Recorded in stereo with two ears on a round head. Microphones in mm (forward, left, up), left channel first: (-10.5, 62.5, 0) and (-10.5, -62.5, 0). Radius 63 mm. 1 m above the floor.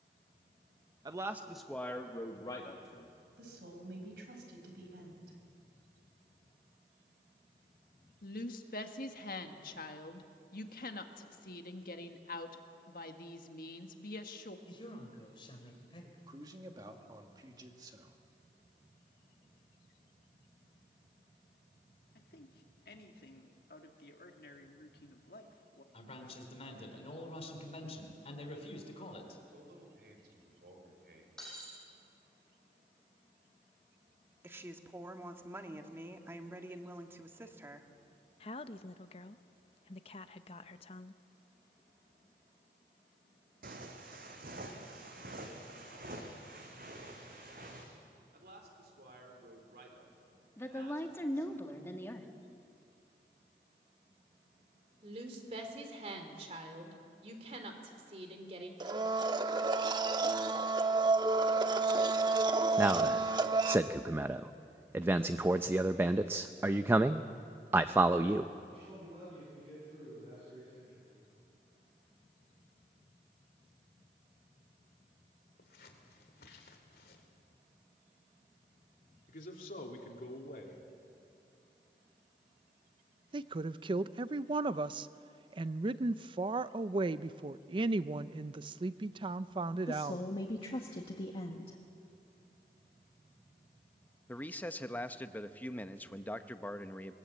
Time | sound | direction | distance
1.1 | a man speaking | 30° right (ahead or behind) | 1.0 m
3.4 | a woman speaking | 80° right | 5 m
8.2 | a woman speaking | 65° left (ahead or behind) | 1.8 m
14.7 | a man speaking | 35° left (ahead or behind) | 4 m
16.3 | a man speaking | 25° right (ahead or behind) | 2 m
22.1 | a man speaking | 75° left (ahead or behind) | 2.5 m
25.9 | a man speaking | 45° left (ahead or behind) | 3.5 m
29.5 | a man speaking | 80° right | 5 m
31.4 | breaking glass | 5° left (ahead or behind) | 7 m
34.4 | a woman speaking | 20° right (ahead or behind) | 1.6 m
38.4 | a woman speaking | 40° left (ahead or behind) | 0.8 m
43.6 | footsteps | 70° right (ahead or behind) | 3 m
48.3 | a man speaking | 70° right (ahead or behind) | 3.5 m
50.6 | a woman speaking | 15° left (ahead or behind) | 1.7 m
55.0 | a woman speaking | 40° right (ahead or behind) | 3 m
58.8 | a blender | 30° right (ahead or behind) | 0.8 m
62.8 | a man speaking | 15° right (ahead or behind) | 0.5 m
68.7 | a man speaking | 40° right (ahead or behind) | 9 m
75.6 | scissors | 85° left | 3 m
79.3 | a man speaking | 70° left (ahead or behind) | 3 m
83.3 | a woman speaking | 35° right (ahead or behind) | 0.6 m
89.9 | a woman speaking | 40° left (ahead or behind) | 1.6 m
94.3 | a man speaking | 10° left (ahead or behind) | 0.9 m